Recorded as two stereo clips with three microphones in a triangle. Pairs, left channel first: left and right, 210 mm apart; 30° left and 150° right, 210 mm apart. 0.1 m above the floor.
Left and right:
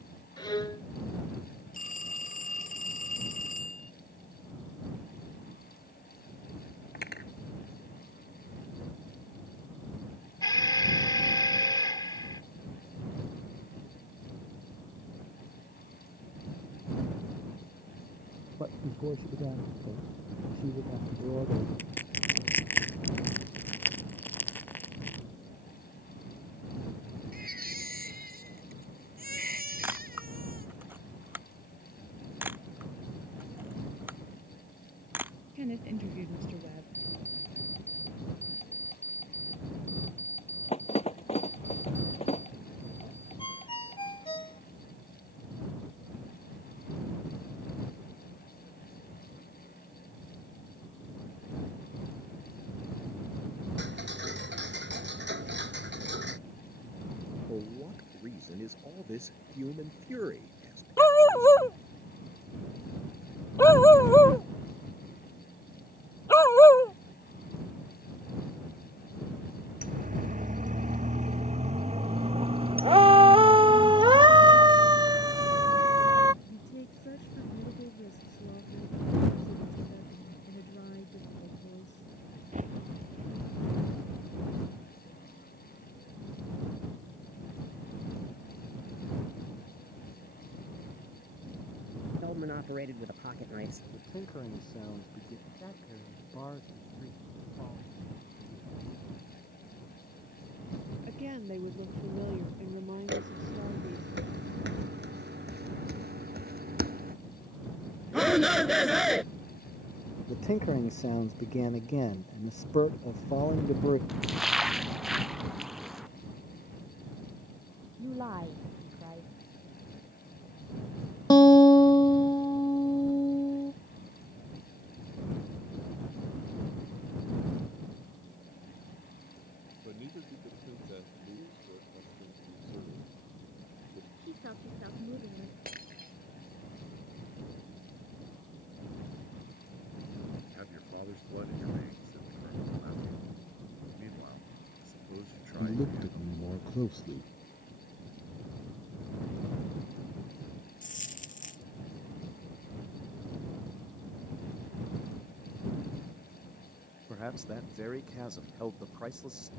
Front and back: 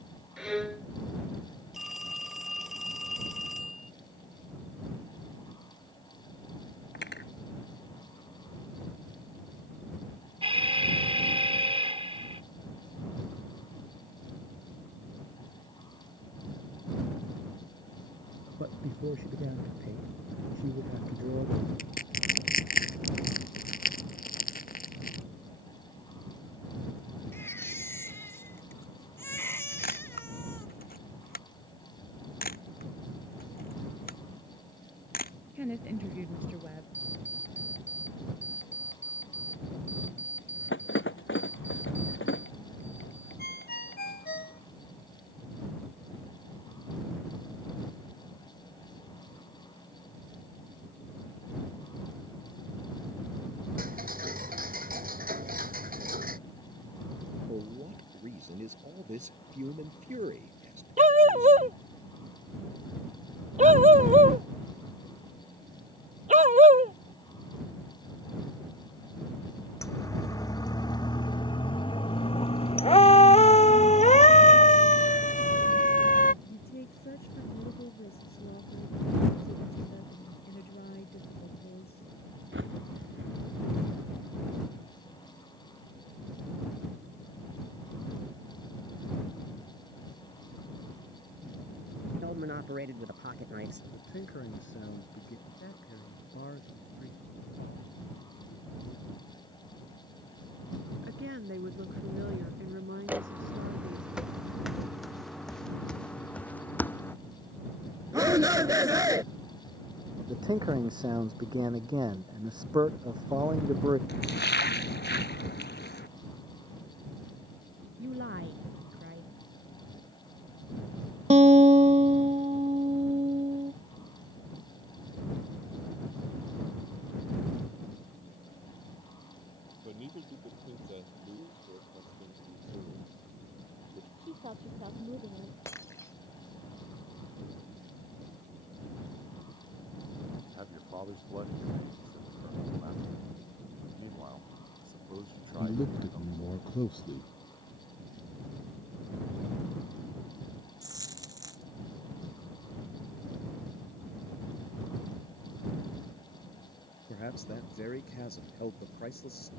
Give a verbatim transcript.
But before she began to paint, she would have to draw it over. Kenneth interviewed Mister Webb. For what reason is all this fume and fury? asked Feldman operated with a pocket knife. The tinkering sounds begin at that period. Bars are free. Again, they would look familiar and remind us of Stargate. The tinkering sounds began again, and a spurt of falling debris. You lie, he cried. But neither did the princess lose her accustomed routine. She felt herself moving in it. Have your father's blood in your veins, said the colonel, laughing. Meanwhile, suppose you try. He looked at me more closely. Perhaps that very chasm held the priceless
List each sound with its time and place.
0.4 s a violin: 130° left
1.7 s a phone ringing: 120° left
7.0 s cutlery clinking: 55° left
10.4 s an alarm: 155° left
18.6 s a man speaking: 155° right
21.8 s crushing: 15° left
27.3 s a baby crying: 50° right
29.8 s a camera shutter: 10° right
35.5 s a woman speaking: 70° right
36.9 s an alarm clock: 35° left
43.4 s a ringtone: 30° left
53.8 s ticking: 110° right
57.5 s a man speaking: 160° right
61.0 s a dog barking: 165° left
69.8 s a siren: 45° right; by 76.3 s 15° right
76.4 s a woman speaking: 65° left
82.5 s a bird: 140° right
92.2 s a man speaking: 125° right
93.9 s a man speaking: 25° left
95.5 s a man speaking: 15° left
101.0 s a woman speaking: 140° right
103.1 s footsteps: 70° right; by 107.2 s 50° right
108.1 s a shout: 175° right
110.3 s a man speaking: 145° left
114.1 s a splash: straight ahead
118.0 s a woman speaking: 160° right
121.3 s a guitar: 160° left
129.8 s a man speaking: 100° right
134.2 s a woman speaking: 90° right
135.7 s breaking glass: 45° right
140.5 s a man speaking: 85° right
145.6 s a man speaking: 55° left
150.8 s a dropped coin: 140° left
157.1 s a man speaking: 5° right